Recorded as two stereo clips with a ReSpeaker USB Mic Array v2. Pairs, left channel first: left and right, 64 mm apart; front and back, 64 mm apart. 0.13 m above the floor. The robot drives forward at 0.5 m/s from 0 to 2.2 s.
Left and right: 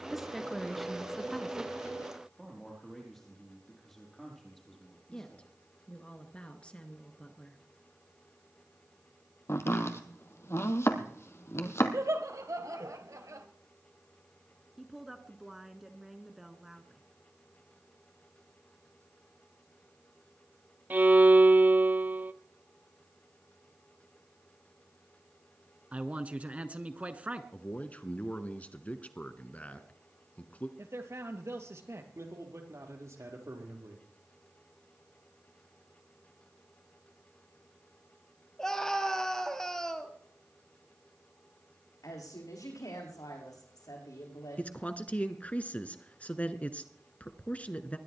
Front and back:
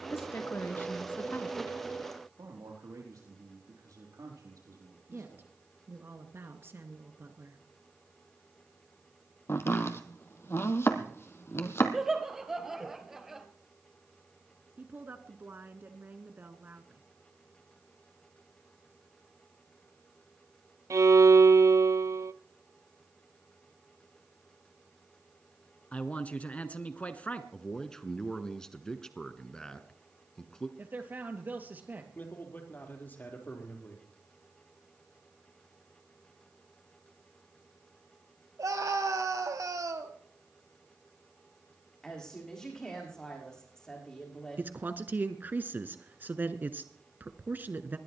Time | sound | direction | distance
0.1 | a woman speaking | straight ahead | 1.9 m
2.4 | a man speaking | 175° left | 4.5 m
5.1 | a woman speaking | 155° left | 2.5 m
9.5 | chopping | 50° left | 1.6 m
11.9 | laughter | 95° right | 2 m
14.8 | a woman speaking | 170° right | 1.4 m
20.9 | a violin | 145° right | 0.6 m
25.9 | a man speaking | 40° right | 1.3 m
27.5 | a man speaking | 65° left | 1.2 m
30.8 | a man speaking | 125° right | 3 m
32.1 | a man speaking | 55° right | 4.5 m
38.6 | a scream | 175° left | 2.5 m
42.0 | a woman speaking | 80° left | 7 m
44.6 | a man speaking | 145° left | 1.3 m